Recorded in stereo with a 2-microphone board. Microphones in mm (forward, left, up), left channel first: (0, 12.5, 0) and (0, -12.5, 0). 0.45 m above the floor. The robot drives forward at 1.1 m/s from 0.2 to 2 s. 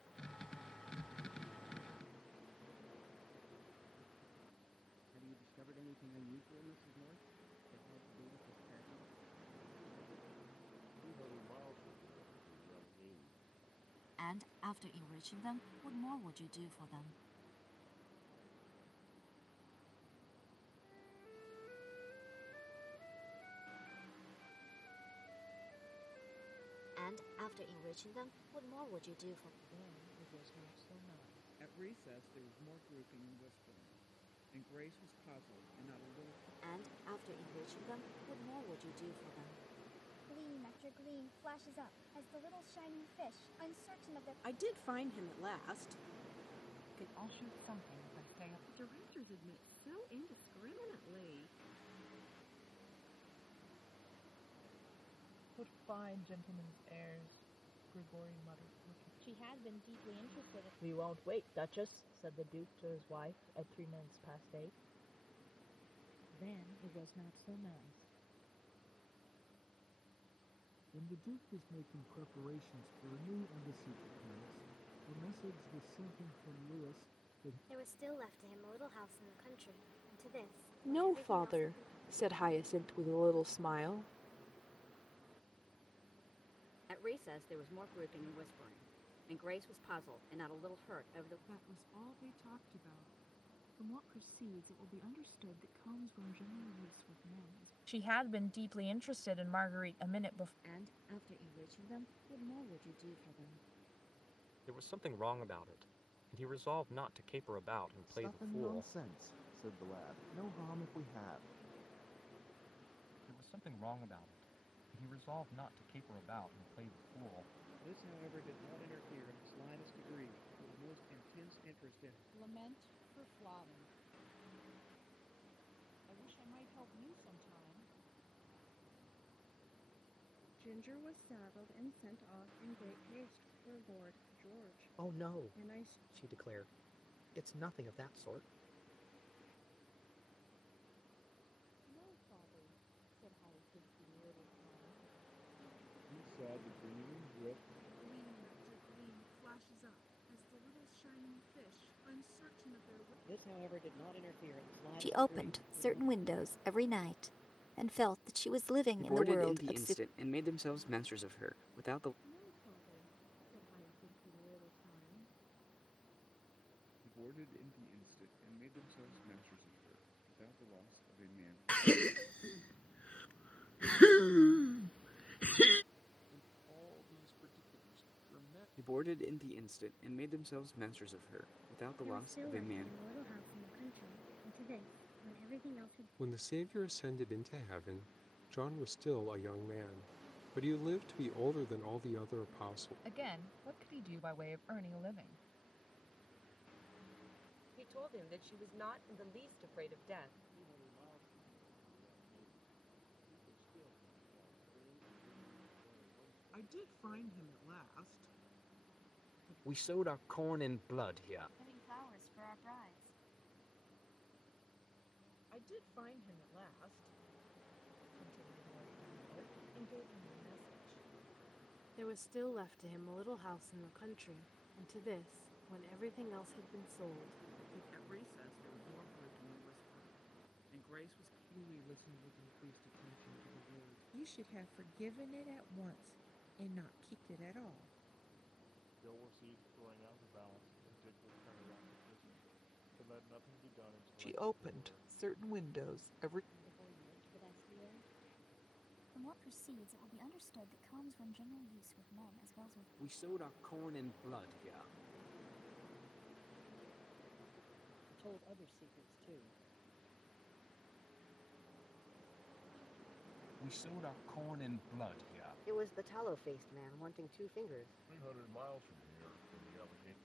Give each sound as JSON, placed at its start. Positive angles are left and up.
{"t": 5.1, "sound": "a man speaking", "side_deg": -50}
{"t": 11.0, "sound": "a man speaking", "side_deg": -35}
{"t": 14.2, "sound": "a woman speaking", "side_deg": 0}
{"t": 20.8, "sound": "a flute", "side_deg": 80}
{"t": 27.0, "sound": "a woman speaking", "side_deg": 30}
{"t": 29.6, "sound": "a woman speaking", "side_deg": 40}
{"t": 31.6, "sound": "a woman speaking", "side_deg": 25}
{"t": 36.6, "sound": "a woman speaking", "side_deg": -15}
{"t": 40.3, "sound": "a woman speaking", "side_deg": 25}
{"t": 44.4, "sound": "a woman speaking", "side_deg": 20}
{"t": 47.2, "sound": "a woman speaking", "side_deg": -65}
{"t": 48.7, "sound": "a woman speaking", "side_deg": -75}
{"t": 55.6, "sound": "a woman speaking", "side_deg": -60}
{"t": 59.2, "sound": "a woman speaking", "side_deg": 70}
{"t": 60.8, "sound": "a woman speaking", "side_deg": -55}
{"t": 66.3, "sound": "a woman speaking", "side_deg": 80}
{"t": 70.9, "sound": "a man speaking", "side_deg": -15}
{"t": 77.7, "sound": "a woman speaking", "side_deg": -25}
{"t": 80.8, "sound": "a woman speaking", "side_deg": -35}
{"t": 86.9, "sound": "a woman speaking", "side_deg": -20}
{"t": 91.5, "sound": "a woman speaking", "side_deg": -20}
{"t": 93.8, "sound": "a woman speaking", "side_deg": -75}
{"t": 97.9, "sound": "a woman speaking", "side_deg": 0}
{"t": 100.6, "sound": "a woman speaking", "side_deg": 30}
{"t": 104.7, "sound": "a man speaking", "side_deg": -50}
{"t": 108.1, "sound": "a man speaking", "side_deg": 55}
{"t": 113.3, "sound": "a man speaking", "side_deg": 65}
{"t": 117.8, "sound": "a man speaking", "side_deg": -85}
{"t": 122.3, "sound": "a woman speaking", "side_deg": 5}
{"t": 126.1, "sound": "a woman speaking", "side_deg": -60}
{"t": 130.6, "sound": "a woman speaking", "side_deg": 45}
{"t": 135.0, "sound": "a man speaking", "side_deg": 35}
{"t": 141.9, "sound": "a woman speaking", "side_deg": 30}
{"t": 146.1, "sound": "a man speaking", "side_deg": -45}
{"t": 148.0, "sound": "a woman speaking", "side_deg": -20}
{"t": 153.2, "sound": "a man speaking", "side_deg": 85}
{"t": 155.0, "sound": "a woman speaking", "side_deg": 15}
{"t": 159.0, "sound": "a man speaking", "side_deg": 25}
{"t": 162.2, "sound": "a woman speaking", "side_deg": 75}
{"t": 167.0, "sound": "a man speaking", "side_deg": -85}
{"t": 171.7, "sound": "a gasp", "side_deg": 70}
{"t": 176.3, "sound": "a man speaking", "side_deg": 20}
{"t": 178.8, "sound": "a man speaking", "side_deg": 20}
{"t": 182.0, "sound": "a woman speaking", "side_deg": -75}
{"t": 186.2, "sound": "a man speaking", "side_deg": 0}
{"t": 193.1, "sound": "a woman speaking", "side_deg": -65}
{"t": 197.8, "sound": "a woman speaking", "side_deg": -50}
{"t": 200.6, "sound": "a man speaking", "side_deg": -70}
{"t": 206.5, "sound": "a woman speaking", "side_deg": 30}
{"t": 209.7, "sound": "a man speaking", "side_deg": 45}
{"t": 211.6, "sound": "a woman speaking", "side_deg": 30}
{"t": 215.5, "sound": "a woman speaking", "side_deg": 30}
{"t": 222.0, "sound": "a woman speaking", "side_deg": 20}
{"t": 227.9, "sound": "a woman speaking", "side_deg": 10}
{"t": 231.5, "sound": "a woman speaking", "side_deg": 80}
{"t": 234.1, "sound": "a woman speaking", "side_deg": 5}
{"t": 239.0, "sound": "a man speaking", "side_deg": -65}
{"t": 244.2, "sound": "a woman speaking", "side_deg": -40}
{"t": 246.5, "sound": "a woman speaking", "side_deg": 40}
{"t": 249.2, "sound": "a woman speaking", "side_deg": 10}
{"t": 253.0, "sound": "a man speaking", "side_deg": 20}
{"t": 258.1, "sound": "a man speaking", "side_deg": -10}
{"t": 263.6, "sound": "a man speaking", "side_deg": 35}
{"t": 265.7, "sound": "a man speaking", "side_deg": 40}
{"t": 268.1, "sound": "a man speaking", "side_deg": -60}